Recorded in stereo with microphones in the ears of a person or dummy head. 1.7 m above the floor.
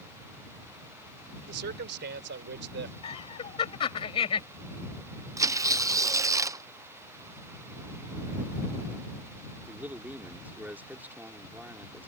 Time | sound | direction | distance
1.5 | a man speaking | 65° right (ahead or behind) | ?
3.0 | laughter | 30° left (ahead or behind) | ?
5.4 | tearing paper | 15° right (ahead or behind) | ?
9.7 | a man speaking | 10° right (ahead or behind) | ?